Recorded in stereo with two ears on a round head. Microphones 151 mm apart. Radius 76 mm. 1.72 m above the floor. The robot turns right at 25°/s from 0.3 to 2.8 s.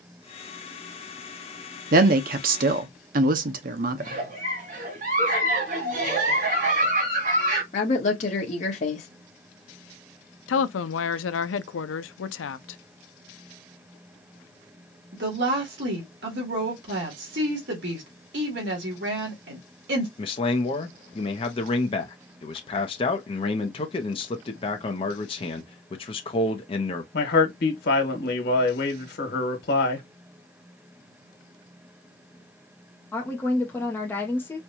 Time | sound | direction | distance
1.9 | a woman speaking | 55° right (ahead or behind) | 0.6 m
4.0 | a giggle | 50° right (ahead or behind) | 2.5 m
7.7 | a woman speaking | 45° left (ahead or behind) | 1.1 m
10.5 | a woman speaking | 80° left | 0.5 m
15.1 | a woman speaking | 70° right (ahead or behind) | 2.0 m
20.2 | a man speaking | 30° left (ahead or behind) | 0.7 m
27.1 | a man speaking | 65° left (ahead or behind) | 1.4 m
33.1 | a woman speaking | 10° left (ahead or behind) | 0.8 m